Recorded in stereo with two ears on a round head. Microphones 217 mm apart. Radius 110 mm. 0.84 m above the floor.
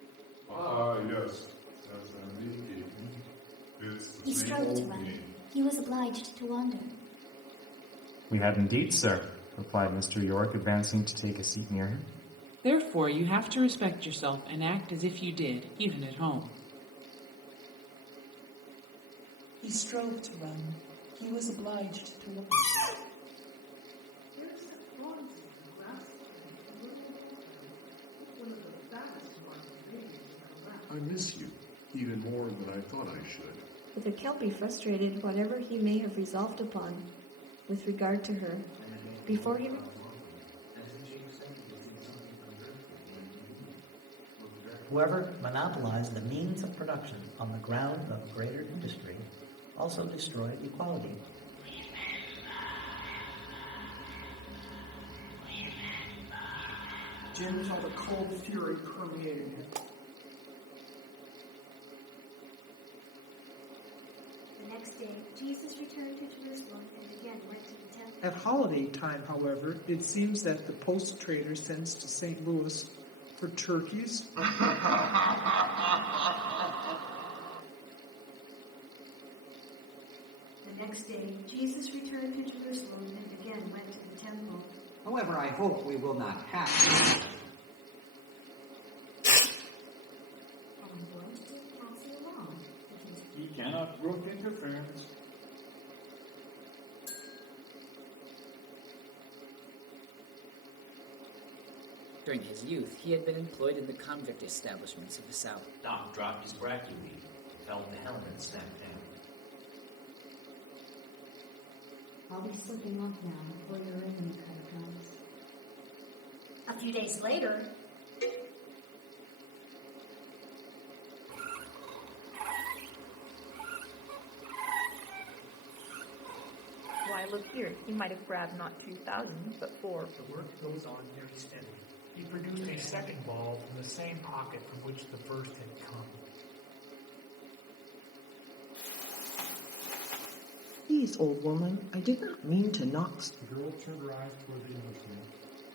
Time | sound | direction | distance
0.5 | a man speaking | 10° left (ahead or behind) | 3.5 m
4.2 | a woman speaking | 15° left (ahead or behind) | 4 m
8.3 | a man speaking | 20° left (ahead or behind) | 1.4 m
12.6 | a woman speaking | 25° right (ahead or behind) | 0.8 m
19.6 | a woman speaking | 15° right (ahead or behind) | 3 m
22.5 | a cupboard door | 30° left (ahead or behind) | 2.5 m
24.4 | a woman speaking | 45° left (ahead or behind) | 4.5 m
30.9 | a man speaking | 35° left (ahead or behind) | 1.2 m
34.0 | a woman speaking | 30° right (ahead or behind) | 1.1 m
38.8 | a man speaking | 60° left (ahead or behind) | 6 m
44.9 | a man speaking | 25° right (ahead or behind) | 1.8 m
51.2 | whispering | 25° left (ahead or behind) | 4 m
57.3 | a woman speaking | 80° left | 5 m
59.7 | a pop | 30° right (ahead or behind) | 0.9 m
64.6 | a woman speaking | 65° left (ahead or behind) | 6.5 m
68.2 | a woman speaking | 65° left (ahead or behind) | 1.5 m
74.4 | laughter | 50° right (ahead or behind) | 1.1 m
80.6 | a woman speaking | 55° left (ahead or behind) | 6 m
85.0 | a man speaking | centre (ahead or behind) | 1.7 m
86.7 | dripping | 65° left (ahead or behind) | 1.3 m
89.2 | tearing paper | 35° left (ahead or behind) | 1.5 m
90.8 | a woman speaking | 40° left (ahead or behind) | 4 m
93.3 | a man speaking | 15° left (ahead or behind) | 1.9 m
97.1 | a bell | 45° left (ahead or behind) | 4 m
102.3 | a man speaking | 50° right (ahead or behind) | 0.6 m
105.8 | a man speaking | 75° left (ahead or behind) | 5.5 m
112.3 | a woman speaking | 35° left (ahead or behind) | 4 m
116.7 | a woman speaking | 65° left (ahead or behind) | 3 m
118.2 | a cowbell | 55° left (ahead or behind) | 2.5 m
121.3 | a squeak | 80° right | 0.5 m
127.0 | a woman speaking | 5° left (ahead or behind) | 0.8 m
130.2 | a man speaking | 40° left (ahead or behind) | 3.5 m
132.2 | a man speaking | 80° left | 3 m
138.8 | a whoosh | 65° left (ahead or behind) | 3 m
140.9 | a woman speaking | 15° left (ahead or behind) | 0.7 m
143.4 | a man speaking | 40° right (ahead or behind) | 1.6 m